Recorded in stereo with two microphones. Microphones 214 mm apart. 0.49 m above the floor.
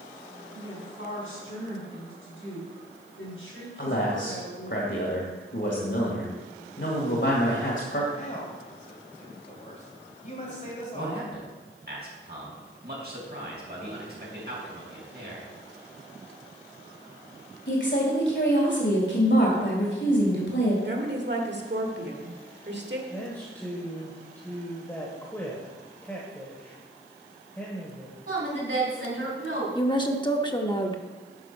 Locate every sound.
0.5 s a woman speaking: 70° left (ahead or behind), 4.5 m
3.8 s a man speaking: 60° left (ahead or behind), 1.8 m
8.1 s a man speaking: 35° left (ahead or behind), 3 m
10.9 s a man speaking: 50° right (ahead or behind), 3 m
17.7 s a woman speaking: 60° left (ahead or behind), 2 m
20.9 s a woman speaking: 55° right (ahead or behind), 1.8 m
23.1 s a man speaking: 10° left (ahead or behind), 1.7 m
28.3 s a woman speaking: 70° right (ahead or behind), 3 m
29.8 s a woman speaking: 20° left (ahead or behind), 0.8 m